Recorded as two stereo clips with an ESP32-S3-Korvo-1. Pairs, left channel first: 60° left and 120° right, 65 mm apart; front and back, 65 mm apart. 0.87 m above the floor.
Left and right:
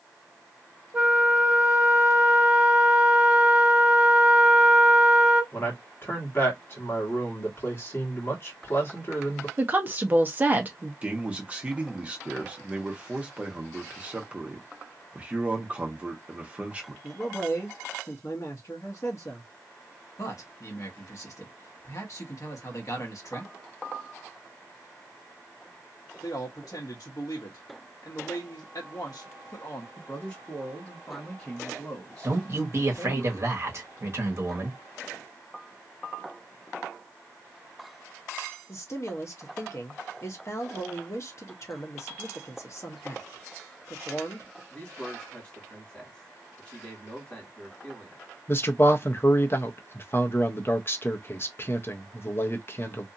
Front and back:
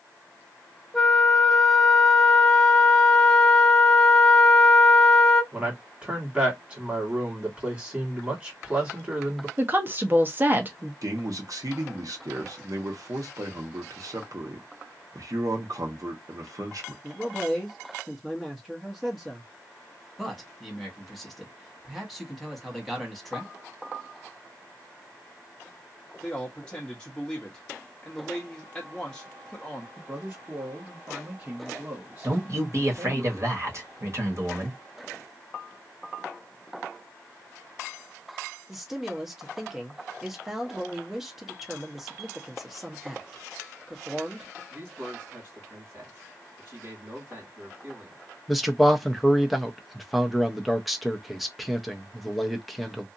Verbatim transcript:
When I turned back to my room, the place seemed much pleasanter than before. The constable said, Game was exceedingly scarce, and they were forced by hunger to separate, a Huron convert and a Frenchman. It will play, since my master has said so. But, the American persisted, perhaps you can tell us how they got on his track? They all pretended to believe it, and the ladies at once put on. The brothers quarreled and finally came to blows. Don't you be afraid of that, returned the woman. The stimulus to thinking is found when we wish to determine the significance of some act performed. These words touched the princess, but she gave no vent to her feeling. Mister Boffin hurried out and found her on the dark staircase, panting, with a lighted candle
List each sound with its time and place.
0.9 s a flute: 65° right, 0.8 m
5.5 s a man speaking: 110° left, 1.6 m
9.6 s a woman speaking: 155° right, 0.8 m
11.0 s a man speaking: 175° left, 1.1 m
17.0 s a man speaking: 95° left, 0.8 m
20.2 s a man speaking: 90° left, 1.3 m
26.2 s a man speaking: 75° left, 0.8 m
30.0 s a man speaking: 125° left, 1.3 m
32.2 s a man speaking: 155° right, 1.2 m
38.7 s a man speaking: 95° left, 0.9 m
44.7 s a man speaking: 130° left, 1.9 m
48.5 s a man speaking: 95° left, 0.6 m